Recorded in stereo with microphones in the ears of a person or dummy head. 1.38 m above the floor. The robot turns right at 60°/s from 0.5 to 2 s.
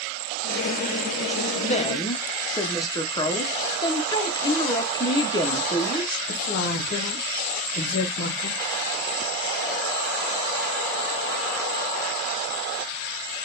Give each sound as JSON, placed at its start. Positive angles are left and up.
{"t": 1.6, "sound": "a woman speaking", "side_deg": 45, "distance_m": 0.6}
{"t": 6.3, "sound": "a woman speaking", "side_deg": 45, "distance_m": 0.7}